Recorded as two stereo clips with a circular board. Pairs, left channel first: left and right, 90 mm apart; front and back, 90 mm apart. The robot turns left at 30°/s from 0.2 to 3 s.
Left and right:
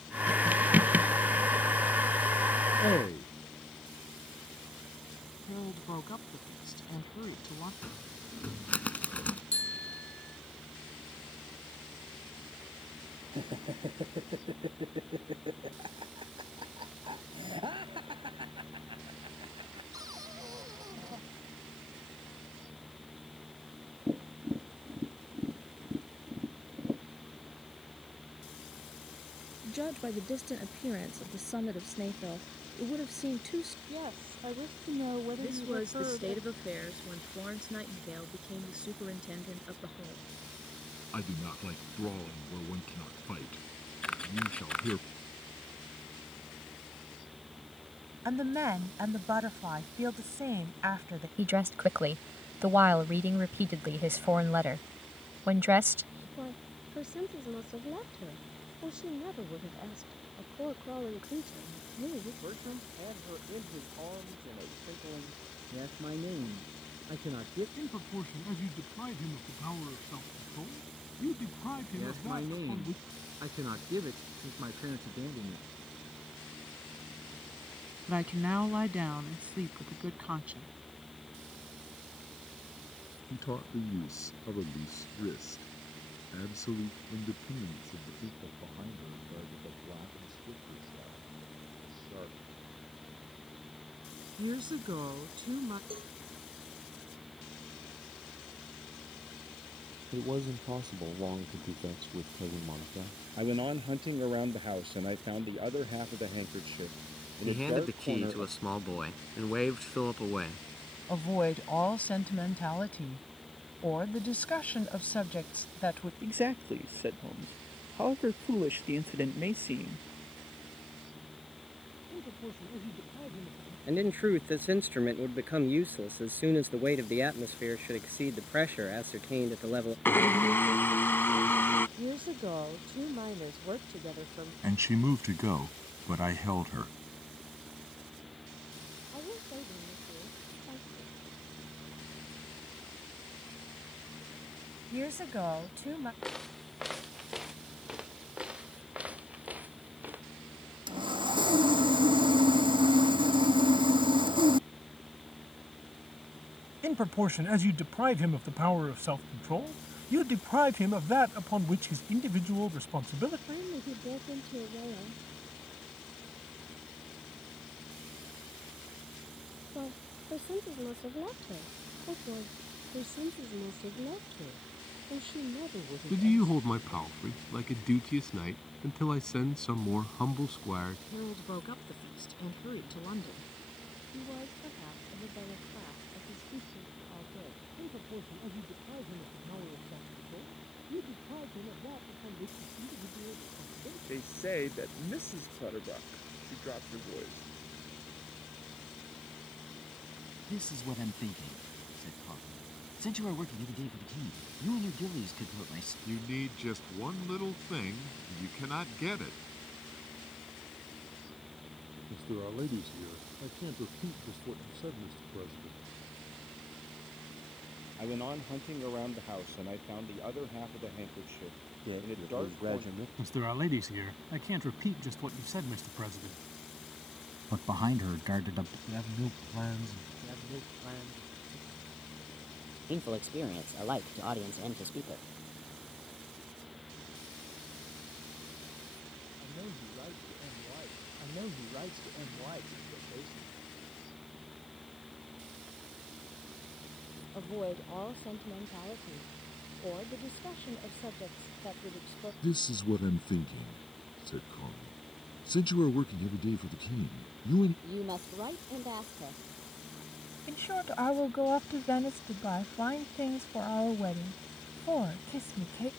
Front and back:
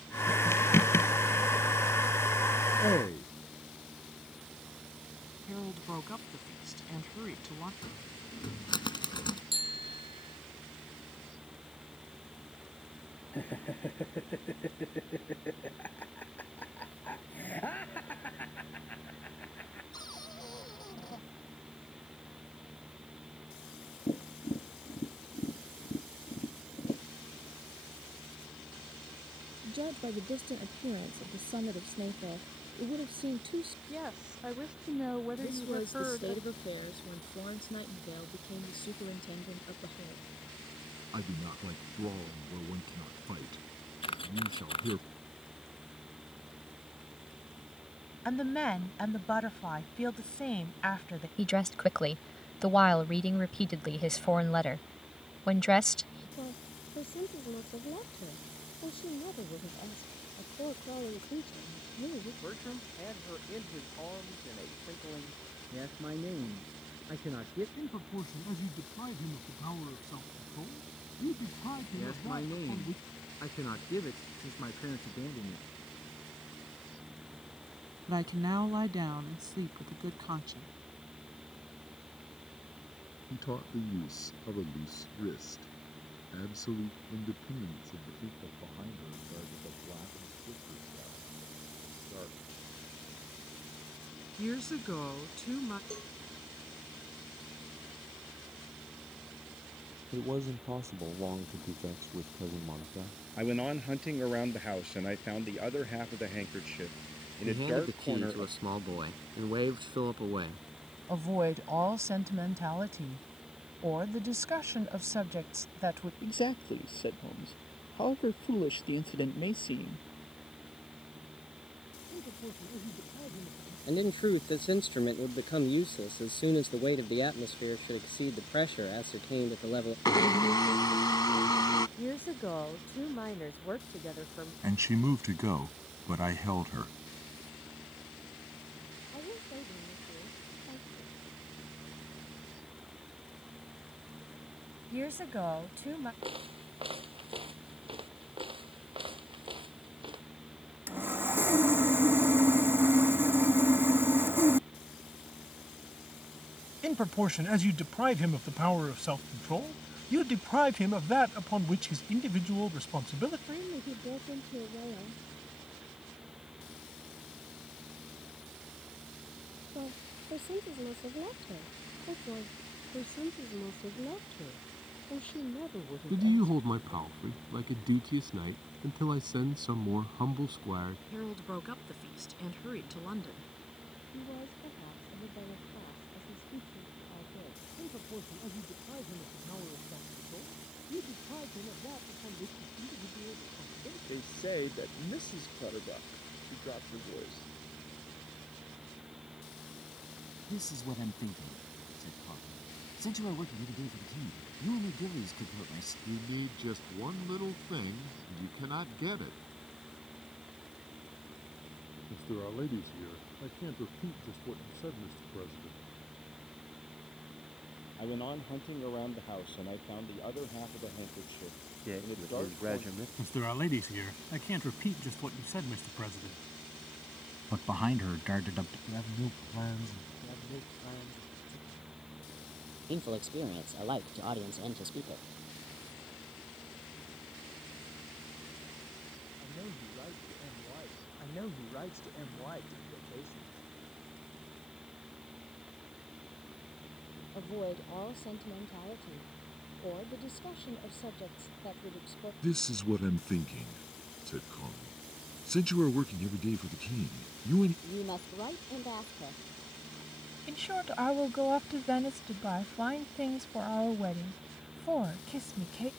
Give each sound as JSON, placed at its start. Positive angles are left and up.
{"t": 2.8, "sound": "a man speaking", "azimuth_deg": 55}
{"t": 5.5, "sound": "a woman speaking", "azimuth_deg": 95}
{"t": 7.8, "sound": "a cupboard door", "azimuth_deg": 20}
{"t": 9.5, "sound": "a bicycle bell", "azimuth_deg": 165}
{"t": 13.3, "sound": "laughter", "azimuth_deg": -70}
{"t": 19.9, "sound": "a cupboard door", "azimuth_deg": -40}
{"t": 24.1, "sound": "tapping", "azimuth_deg": -25}
{"t": 29.6, "sound": "a woman speaking", "azimuth_deg": -175}
{"t": 33.9, "sound": "a woman speaking", "azimuth_deg": -100}
{"t": 35.4, "sound": "a woman speaking", "azimuth_deg": -10}
{"t": 41.1, "sound": "a man speaking", "azimuth_deg": 160}
{"t": 44.0, "sound": "a camera shutter", "azimuth_deg": 10}
{"t": 48.2, "sound": "a woman speaking", "azimuth_deg": -70}
{"t": 51.4, "sound": "a woman speaking", "azimuth_deg": -75}
{"t": 56.4, "sound": "a woman speaking", "azimuth_deg": -10}
{"t": 62.4, "sound": "a man speaking", "azimuth_deg": -70}
{"t": 65.7, "sound": "a man speaking", "azimuth_deg": -120}
{"t": 67.8, "sound": "a man speaking", "azimuth_deg": 25}
{"t": 72.0, "sound": "a man speaking", "azimuth_deg": -50}
{"t": 78.1, "sound": "a woman speaking", "azimuth_deg": -160}
{"t": 83.3, "sound": "a man speaking", "azimuth_deg": 45}
{"t": 88.4, "sound": "a man speaking", "azimuth_deg": -125}
{"t": 94.4, "sound": "a woman speaking", "azimuth_deg": -85}
{"t": 95.9, "sound": "a cowbell", "azimuth_deg": -80}
{"t": 100.1, "sound": "a man speaking", "azimuth_deg": -125}
{"t": 103.4, "sound": "a man speaking", "azimuth_deg": -100}
{"t": 107.5, "sound": "a man speaking", "azimuth_deg": 180}
{"t": 111.1, "sound": "a woman speaking", "azimuth_deg": 150}
{"t": 116.2, "sound": "a man speaking", "azimuth_deg": -25}
{"t": 122.1, "sound": "a man speaking", "azimuth_deg": 10}
{"t": 123.9, "sound": "a man speaking", "azimuth_deg": -20}
{"t": 130.1, "sound": "a blender", "azimuth_deg": 30}
{"t": 132.0, "sound": "a woman speaking", "azimuth_deg": -70}
{"t": 134.6, "sound": "a man speaking", "azimuth_deg": -135}
{"t": 139.1, "sound": "a woman speaking", "azimuth_deg": 20}
{"t": 144.9, "sound": "a woman speaking", "azimuth_deg": -130}
{"t": 146.2, "sound": "footsteps", "azimuth_deg": 175}
{"t": 150.9, "sound": "sawing", "azimuth_deg": -115}
{"t": 156.8, "sound": "a man speaking", "azimuth_deg": -105}
{"t": 163.5, "sound": "a woman speaking", "azimuth_deg": -125}
{"t": 169.8, "sound": "a woman speaking", "azimuth_deg": -160}
{"t": 172.3, "sound": "a woman speaking", "azimuth_deg": -75}
{"t": 176.1, "sound": "a man speaking", "azimuth_deg": 170}
{"t": 181.1, "sound": "a woman speaking", "azimuth_deg": 90}
{"t": 184.1, "sound": "a woman speaking", "azimuth_deg": 0}
{"t": 187.8, "sound": "a man speaking", "azimuth_deg": -80}
{"t": 194.1, "sound": "a woman speaking", "azimuth_deg": 30}
{"t": 200.5, "sound": "a man speaking", "azimuth_deg": 15}
{"t": 206.1, "sound": "a man speaking", "azimuth_deg": 180}
{"t": 212.1, "sound": "a man speaking", "azimuth_deg": -60}
{"t": 218.0, "sound": "a man speaking", "azimuth_deg": -25}
{"t": 221.8, "sound": "a man speaking", "azimuth_deg": -105}
{"t": 223.2, "sound": "a man speaking", "azimuth_deg": -55}
{"t": 227.5, "sound": "a man speaking", "azimuth_deg": -105}
{"t": 228.9, "sound": "a man speaking", "azimuth_deg": 10}
{"t": 230.2, "sound": "a man speaking", "azimuth_deg": -20}
{"t": 232.9, "sound": "a man speaking", "azimuth_deg": -160}
{"t": 239.4, "sound": "a man speaking", "azimuth_deg": -130}
{"t": 241.2, "sound": "a man speaking", "azimuth_deg": -65}
{"t": 247.3, "sound": "a woman speaking", "azimuth_deg": 20}
{"t": 252.4, "sound": "a man speaking", "azimuth_deg": 85}
{"t": 257.8, "sound": "a woman speaking", "azimuth_deg": -45}
{"t": 260.5, "sound": "a woman speaking", "azimuth_deg": 95}